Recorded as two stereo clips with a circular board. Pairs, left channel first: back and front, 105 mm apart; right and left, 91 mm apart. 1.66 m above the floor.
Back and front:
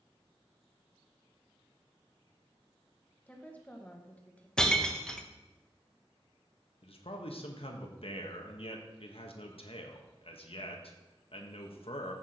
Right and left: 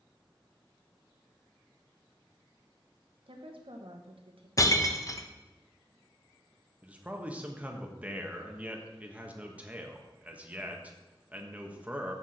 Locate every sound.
3.3 s a woman speaking: 105° left, 1.7 m
4.6 s breaking glass: 100° right, 0.9 m
6.8 s a man speaking: 165° left, 1.5 m